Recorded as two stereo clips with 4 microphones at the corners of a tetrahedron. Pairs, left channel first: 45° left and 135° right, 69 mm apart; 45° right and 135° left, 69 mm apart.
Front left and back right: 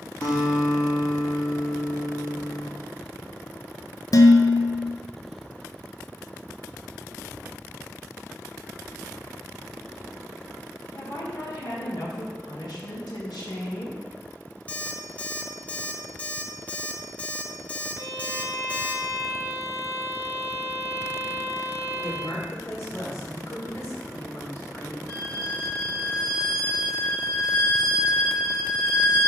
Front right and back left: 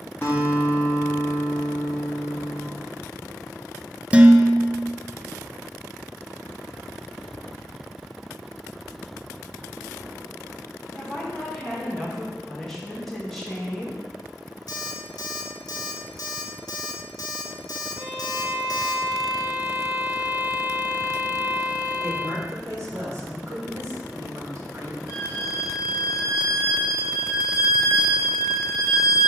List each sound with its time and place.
0.2 s a guitar: 15° left, 2.0 m
4.1 s dishes clattering: 65° left, 0.5 m
10.9 s a woman speaking: 40° left, 1.8 m
14.7 s an alarm clock: 25° right, 0.9 m
17.9 s a violin: 15° left, 2.5 m
22.0 s a woman speaking: 90° left, 2.0 m
25.1 s a violin: 10° right, 3.5 m